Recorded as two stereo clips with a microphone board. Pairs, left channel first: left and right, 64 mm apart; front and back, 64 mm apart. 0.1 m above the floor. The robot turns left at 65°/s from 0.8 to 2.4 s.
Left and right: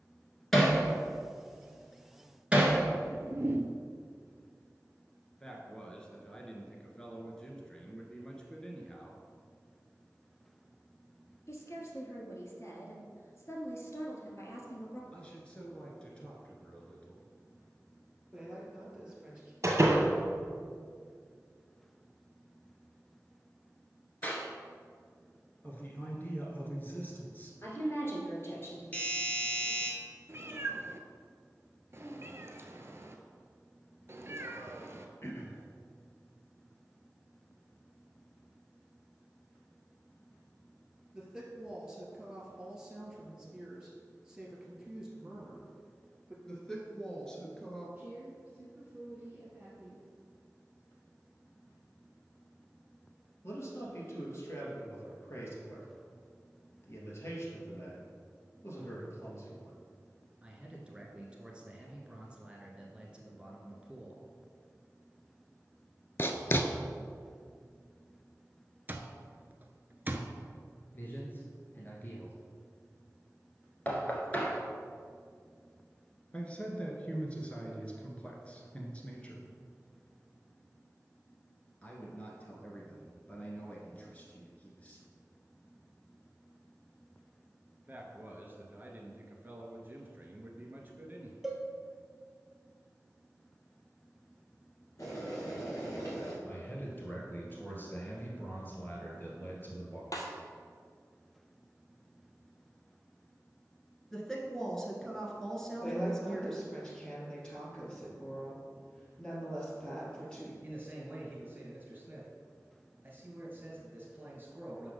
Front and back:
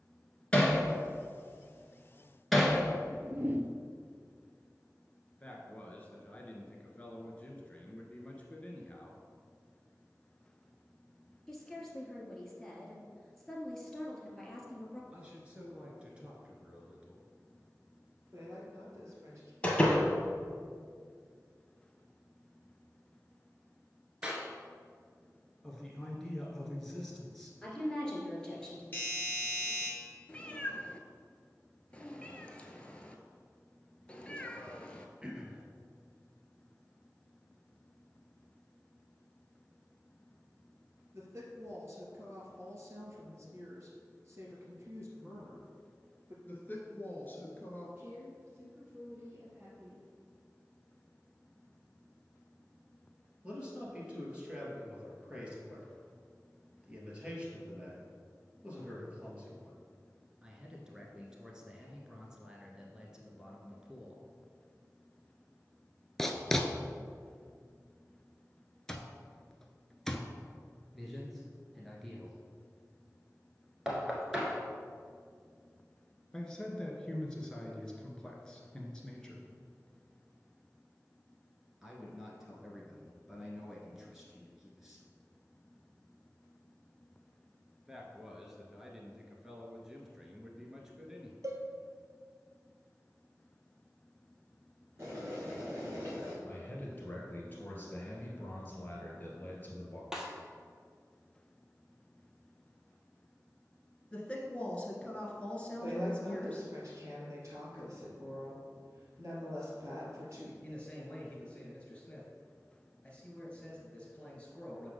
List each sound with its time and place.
0.5 s hammering: 15° left, 1.3 m; by 2.8 s 85° right, 1.3 m
3.0 s a whoosh: 130° right, 0.5 m
5.4 s a man speaking: 30° left, 1.1 m
11.5 s a woman speaking: 80° left, 1.6 m
15.1 s a man speaking: 140° left, 1.5 m
18.3 s a woman speaking: 165° right, 2.5 m
19.6 s a door slam: 65° right, 1.6 m
24.2 s a clap: 120° left, 1.3 m
25.6 s a man speaking: 80° left, 1.5 m
27.6 s a woman speaking: 75° left, 2 m
28.9 s a doorbell: 35° left, 1.9 m
30.3 s a cat meowing: 65° right, 0.7 m
35.2 s throat clearing: 110° left, 1.1 m
41.1 s a woman speaking: 165° right, 2.0 m
46.5 s a woman speaking: 20° left, 1.4 m
48.0 s a woman speaking: 140° right, 1.6 m
53.4 s a man speaking: 115° left, 2 m
60.4 s a man speaking: 125° right, 1.2 m
66.2 s writing: 80° left, 0.6 m
68.9 s an alarm clock: 75° right, 0.6 m
70.9 s a man speaking: 85° left, 1.4 m
73.9 s knocking: 105° left, 1.2 m
76.3 s a man speaking: 60° left, 1.2 m
81.8 s a man speaking: 100° left, 1.3 m
87.9 s a man speaking: 110° right, 1.2 m
91.4 s a cowbell: 175° right, 1.2 m
95.0 s boiling: 130° left, 2.5 m
96.5 s a man speaking: 45° left, 1.9 m
100.1 s a snare drum: 100° left, 1.1 m
104.1 s a woman speaking: 25° left, 1.2 m
105.8 s a woman speaking: 165° left, 2.5 m
110.6 s a man speaking: 60° right, 2.0 m